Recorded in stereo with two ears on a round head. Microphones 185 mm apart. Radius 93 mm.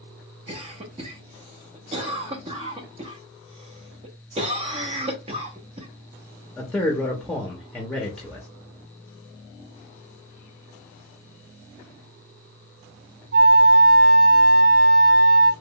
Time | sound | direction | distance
0.5 | a cough | 30° right (ahead or behind) | 0.6 m
6.6 | a man speaking | 5° left (ahead or behind) | 0.6 m
13.3 | a flute | 60° right (ahead or behind) | 0.6 m